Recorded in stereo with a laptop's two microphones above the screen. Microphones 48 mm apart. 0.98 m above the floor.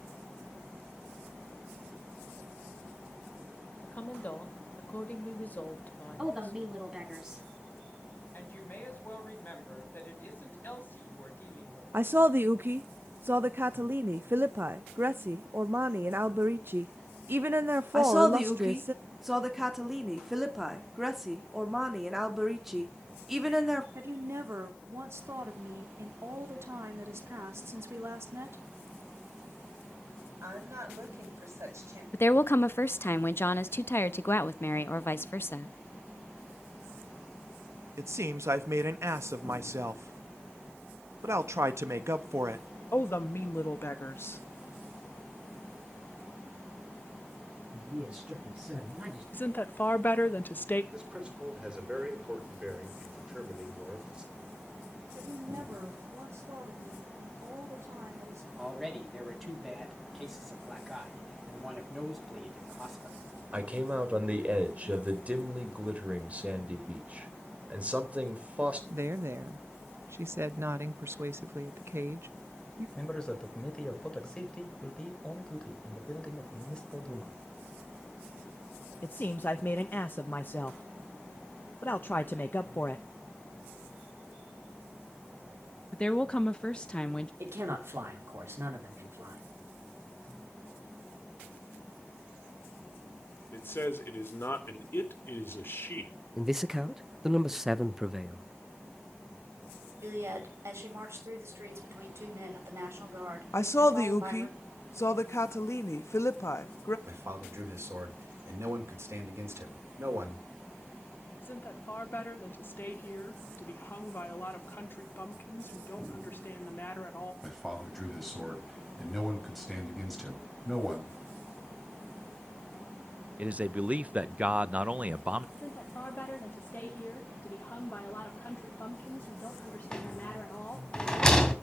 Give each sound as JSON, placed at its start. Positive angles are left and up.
{"t": 3.8, "sound": "a woman speaking", "side_deg": 35, "distance_m": 1.9}
{"t": 6.2, "sound": "a woman speaking", "side_deg": -15, "distance_m": 8.5}
{"t": 8.3, "sound": "a woman speaking", "side_deg": 35, "distance_m": 5.5}
{"t": 11.9, "sound": "a woman speaking", "side_deg": -50, "distance_m": 0.5}
{"t": 17.9, "sound": "a woman speaking", "side_deg": -10, "distance_m": 2.0}
{"t": 23.9, "sound": "a woman speaking", "side_deg": -65, "distance_m": 2.5}
{"t": 30.4, "sound": "a woman speaking", "side_deg": -85, "distance_m": 6.5}
{"t": 32.1, "sound": "a woman speaking", "side_deg": 55, "distance_m": 0.8}
{"t": 38.0, "sound": "a man speaking", "side_deg": -70, "distance_m": 1.2}
{"t": 42.9, "sound": "a woman speaking", "side_deg": 60, "distance_m": 1.5}
{"t": 47.7, "sound": "a man speaking", "side_deg": -30, "distance_m": 6.5}
{"t": 49.3, "sound": "a woman speaking", "side_deg": 40, "distance_m": 1.0}
{"t": 50.9, "sound": "a man speaking", "side_deg": -20, "distance_m": 3.0}
{"t": 55.1, "sound": "a woman speaking", "side_deg": -70, "distance_m": 4.5}
{"t": 58.6, "sound": "a man speaking", "side_deg": -5, "distance_m": 7.5}
{"t": 63.5, "sound": "a man speaking", "side_deg": -30, "distance_m": 3.0}
{"t": 68.9, "sound": "a woman speaking", "side_deg": -60, "distance_m": 0.8}
{"t": 73.0, "sound": "a man speaking", "side_deg": 20, "distance_m": 4.0}
{"t": 79.0, "sound": "a man speaking", "side_deg": 45, "distance_m": 0.8}
{"t": 85.9, "sound": "a woman speaking", "side_deg": 20, "distance_m": 0.7}
{"t": 87.4, "sound": "a man speaking", "side_deg": -60, "distance_m": 3.0}
{"t": 93.5, "sound": "a man speaking", "side_deg": 50, "distance_m": 3.0}
{"t": 96.4, "sound": "a man speaking", "side_deg": -10, "distance_m": 0.7}
{"t": 100.0, "sound": "a woman speaking", "side_deg": -65, "distance_m": 6.5}
{"t": 103.5, "sound": "a woman speaking", "side_deg": 70, "distance_m": 1.2}
{"t": 107.1, "sound": "a man speaking", "side_deg": -70, "distance_m": 4.0}
{"t": 111.4, "sound": "a woman speaking", "side_deg": 45, "distance_m": 3.0}
{"t": 117.4, "sound": "a man speaking", "side_deg": 0, "distance_m": 6.5}
{"t": 123.4, "sound": "a man speaking", "side_deg": -30, "distance_m": 0.6}
{"t": 125.5, "sound": "a woman speaking", "side_deg": 35, "distance_m": 2.5}
{"t": 129.9, "sound": "a rattle", "side_deg": 15, "distance_m": 3.0}